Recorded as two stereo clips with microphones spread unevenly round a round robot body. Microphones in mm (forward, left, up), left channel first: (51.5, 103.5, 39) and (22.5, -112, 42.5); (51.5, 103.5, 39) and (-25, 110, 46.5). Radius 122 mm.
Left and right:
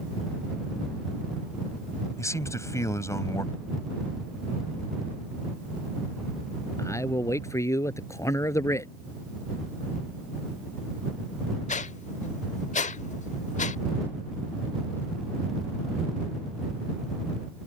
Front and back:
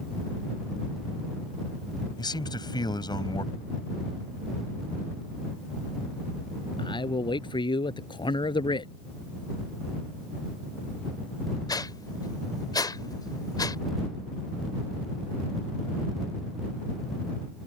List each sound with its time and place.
2.2 s a man speaking: 5° left
6.8 s a man speaking: 5° left
11.7 s a whoosh: 25° left